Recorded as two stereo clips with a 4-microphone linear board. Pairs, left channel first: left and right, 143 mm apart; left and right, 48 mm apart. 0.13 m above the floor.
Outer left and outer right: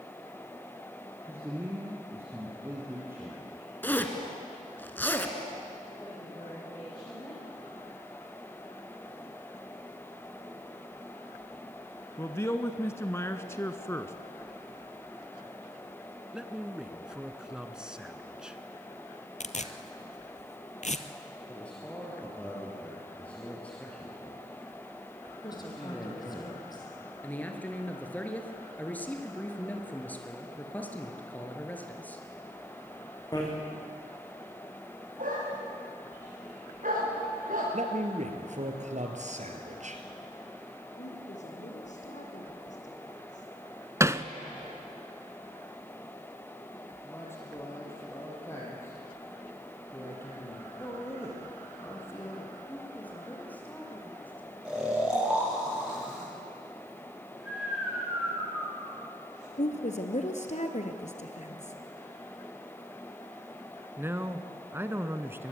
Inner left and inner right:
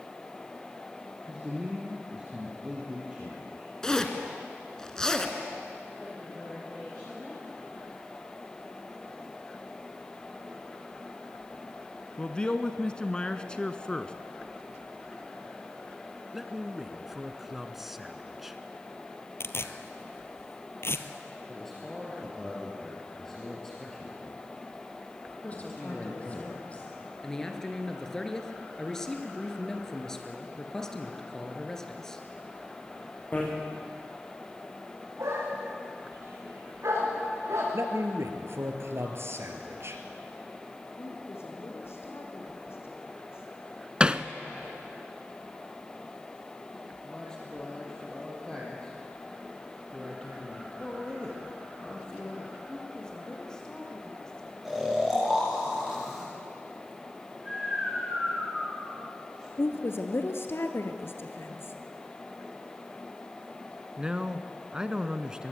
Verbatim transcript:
We'll deal with Mister Myers' chair first. Let me ring for a club sandwich. It was far above as no expression. In the afternoon of the thirtieth, I received a brief note from Miss Ford requesting me to call at her residence. Let me ring for a club sandwich. Ruth was a little staggered at this defense. No, I don't understand.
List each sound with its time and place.
1.3 s a man speaking: 15° right (ahead or behind), 3 m
3.8 s a zipper: 15° left (ahead or behind), 1.8 m
6.0 s a woman speaking: 10° left (ahead or behind), 8.5 m
12.2 s a man speaking: 20° left (ahead or behind), 1.1 m
16.3 s a man speaking: 5° right (ahead or behind), 1.1 m
19.4 s tearing paper: 55° left (ahead or behind), 1.2 m
21.5 s a man speaking: 10° left (ahead or behind), 3.5 m
25.4 s a woman speaking: 30° left (ahead or behind), 5.5 m
27.2 s a man speaking: 10° left (ahead or behind), 2.5 m
33.3 s a bicycle bell: 25° left (ahead or behind), 6 m
35.2 s a dog barking: 70° right (ahead or behind), 9.5 m
37.7 s a man speaking: 55° right (ahead or behind), 3 m
41.0 s a woman speaking: 55° left (ahead or behind), 6.5 m
44.0 s hammering: 20° right (ahead or behind), 0.7 m
47.0 s a man speaking: 15° left (ahead or behind), 4.5 m
52.7 s a woman speaking: 10° left (ahead or behind), 5.5 m
54.6 s snoring: 5° right (ahead or behind), 8 m
59.6 s a woman speaking: 55° left (ahead or behind), 2 m
64.0 s a man speaking: 15° right (ahead or behind), 1.1 m